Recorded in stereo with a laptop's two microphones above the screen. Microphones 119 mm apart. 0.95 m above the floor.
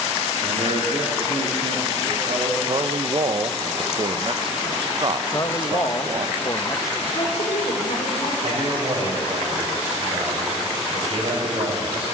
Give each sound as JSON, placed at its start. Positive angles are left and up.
{"t": 0.4, "sound": "a man speaking", "side_deg": -70, "distance_m": 2.5}
{"t": 2.6, "sound": "a man speaking", "side_deg": -40, "distance_m": 0.5}
{"t": 5.3, "sound": "a man speaking", "side_deg": 30, "distance_m": 0.6}
{"t": 7.1, "sound": "a woman speaking", "side_deg": 65, "distance_m": 3.5}
{"t": 8.4, "sound": "a man speaking", "side_deg": -50, "distance_m": 3.5}